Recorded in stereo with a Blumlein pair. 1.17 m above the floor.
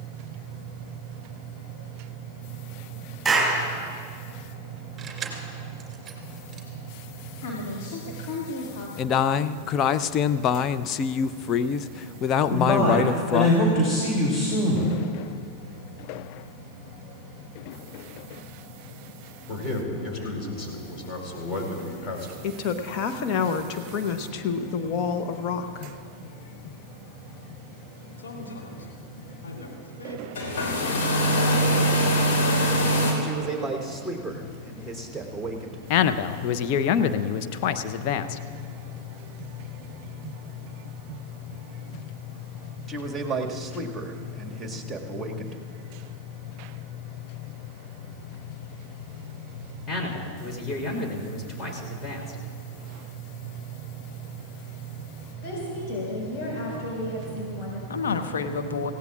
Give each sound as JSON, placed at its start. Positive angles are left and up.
{"t": 3.2, "sound": "a clap", "azimuth_deg": -5, "distance_m": 6.0}
{"t": 5.0, "sound": "keys jangling", "azimuth_deg": -20, "distance_m": 3.0}
{"t": 7.4, "sound": "a woman speaking", "azimuth_deg": 50, "distance_m": 2.5}
{"t": 9.0, "sound": "a man speaking", "azimuth_deg": 30, "distance_m": 0.6}
{"t": 12.5, "sound": "a man speaking", "azimuth_deg": 25, "distance_m": 3.0}
{"t": 19.5, "sound": "a man speaking", "azimuth_deg": 30, "distance_m": 4.5}
{"t": 22.4, "sound": "a woman speaking", "azimuth_deg": 40, "distance_m": 1.2}
{"t": 28.2, "sound": "a man speaking", "azimuth_deg": 70, "distance_m": 3.5}
{"t": 30.4, "sound": "a hair dryer", "azimuth_deg": 55, "distance_m": 3.5}
{"t": 33.2, "sound": "a man speaking", "azimuth_deg": 5, "distance_m": 3.5}
{"t": 35.9, "sound": "a man speaking", "azimuth_deg": 45, "distance_m": 0.8}
{"t": 42.9, "sound": "a man speaking", "azimuth_deg": -10, "distance_m": 2.0}
{"t": 49.9, "sound": "a man speaking", "azimuth_deg": 25, "distance_m": 4.0}
{"t": 55.4, "sound": "a woman speaking", "azimuth_deg": 45, "distance_m": 5.5}
{"t": 57.9, "sound": "a woman speaking", "azimuth_deg": 65, "distance_m": 1.1}